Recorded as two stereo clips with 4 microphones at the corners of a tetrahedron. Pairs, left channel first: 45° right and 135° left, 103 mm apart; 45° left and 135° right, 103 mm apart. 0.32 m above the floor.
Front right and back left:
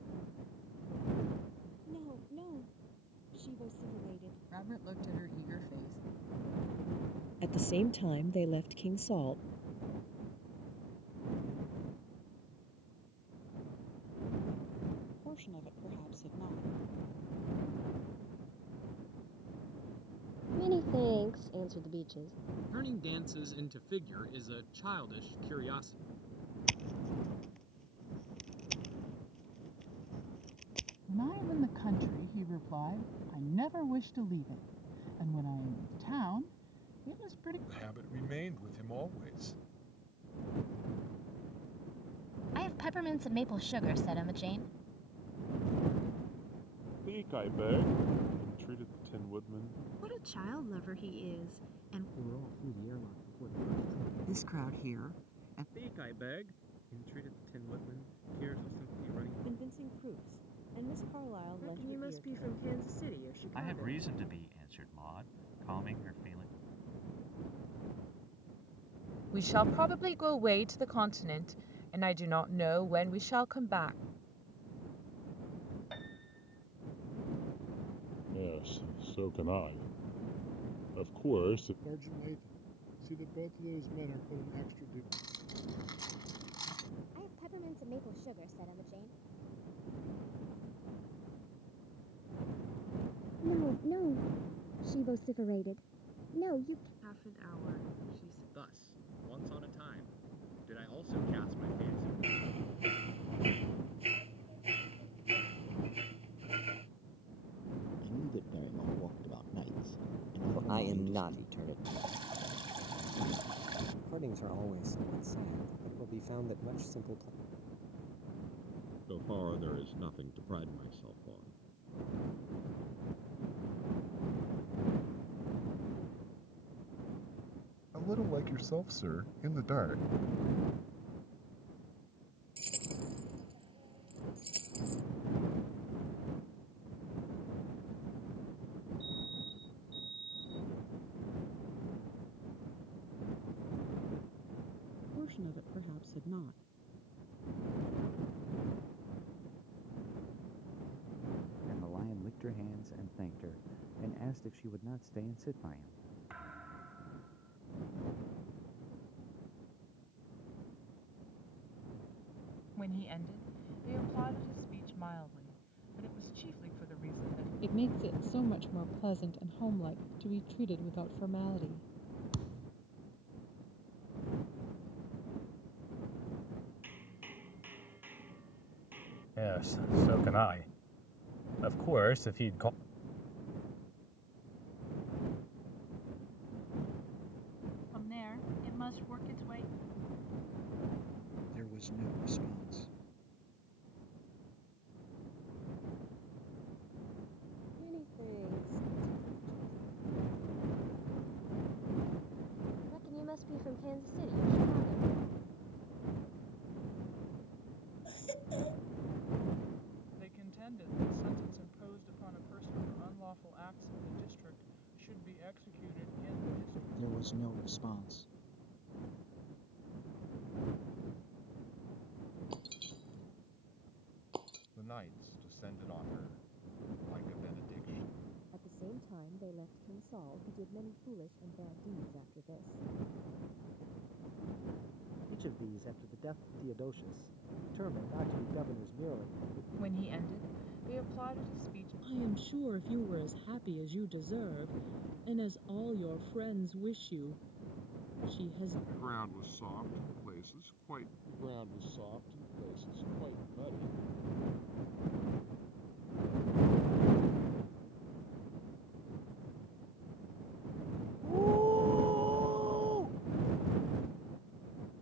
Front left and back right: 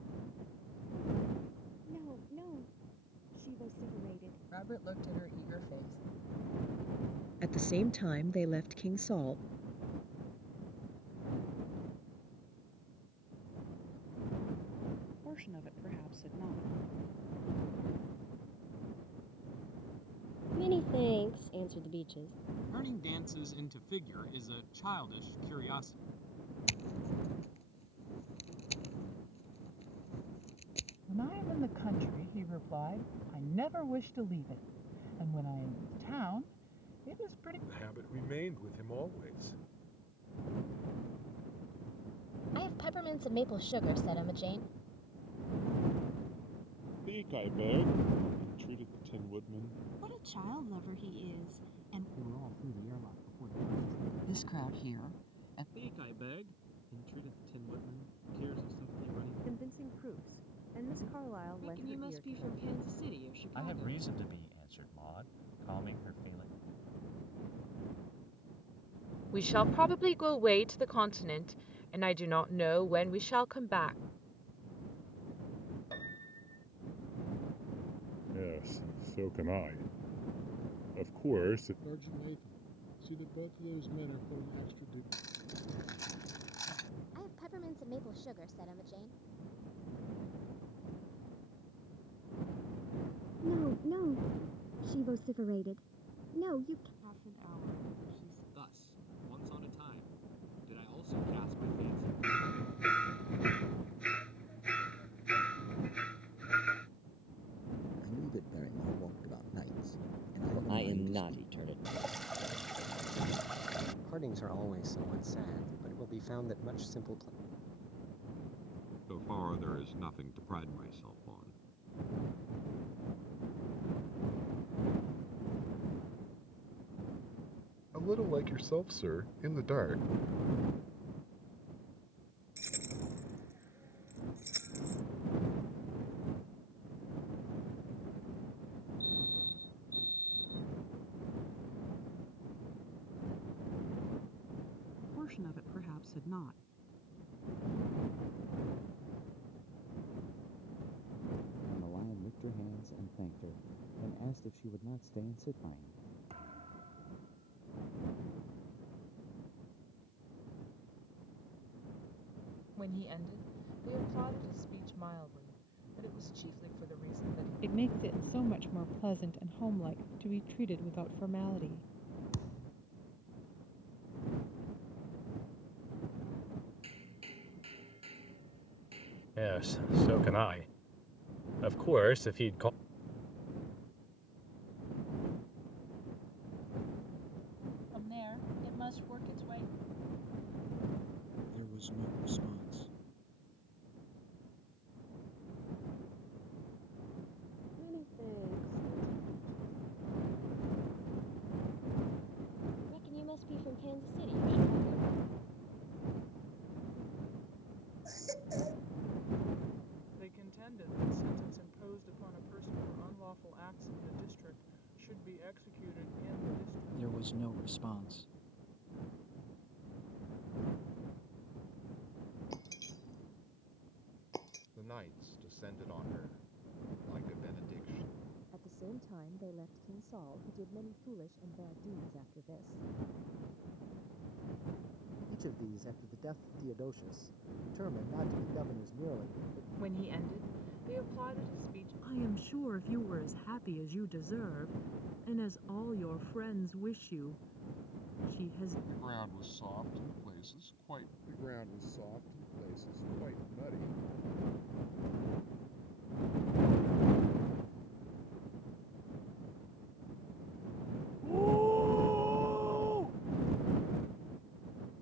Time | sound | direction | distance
1.9 | a woman speaking | 160° left | ?
4.5 | a woman speaking | 90° left | ?
7.4 | a woman speaking | 35° right | ?
15.1 | a woman speaking | 55° right | ?
20.6 | a woman speaking | 85° left | ?
22.7 | a man speaking | 95° left | ?
26.7 | scissors | 40° left | ?
31.1 | a woman speaking | 170° left | ?
37.7 | a man speaking | 35° left | ?
42.5 | a woman speaking | 45° left | ?
47.1 | a man speaking | 155° right | ?
50.0 | a woman speaking | 145° right | ?
52.2 | a man speaking | 85° right | ?
54.3 | a woman speaking | 75° left | ?
55.8 | a man speaking | 155° right | ?
59.5 | a woman speaking | 155° left | ?
61.6 | a woman speaking | 105° right | ?
63.5 | a man speaking | 60° left | ?
69.3 | a woman speaking | 115° left | ?
75.9 | a piano | 40° left | ?
78.3 | a man speaking | 75° right | ?
81.8 | a man speaking | 80° left | ?
85.1 | cutlery clinking | 5° right | ?
87.2 | a woman speaking | 135° left | ?
93.4 | a woman speaking | 90° right | ?
97.0 | a woman speaking | 140° right | ?
98.5 | a man speaking | 145° right | ?
102.2 | hammering | 125° left | ?
108.0 | a man speaking | 5° right | ?
110.5 | a man speaking | 165° right | ?
111.8 | dripping | 135° left | ?
114.0 | a man speaking | 135° left | ?
119.1 | a man speaking | 135° left | ?
127.9 | a man speaking | 160° left | ?
132.6 | keys jangling | 160° left | ?
139.0 | a fire alarm | 160° left | ?
145.0 | a woman speaking | 130° left | ?
151.7 | a man speaking | 45° left | ?
156.3 | a thud | 145° right | ?
162.8 | a woman speaking | 110° right | ?
167.6 | a woman speaking | 30° right | ?
172.3 | a thud | 105° left | ?
176.8 | hammering | 155° right | ?
179.4 | a man speaking | 35° right | ?
187.9 | a woman speaking | 115° right | ?
191.5 | a man speaking | 125° right | ?
197.8 | a woman speaking | 160° left | ?
202.9 | a woman speaking | 55° left | ?
208.1 | a baby crying | 80° right | ?
210.2 | a woman speaking | 175° right | ?
216.9 | a man speaking | 35° right | ?
222.5 | breaking glass | 100° left | ?
224.8 | a man speaking | 80° right | ?
228.5 | a woman speaking | 165° left | ?
235.3 | a man speaking | straight behind | ?
239.8 | a woman speaking | 95° right | ?
242.0 | a woman speaking | 115° left | ?
248.9 | a man speaking | 20° left | ?
251.3 | a man speaking | 105° left | ?
261.2 | a scream | 160° left | ?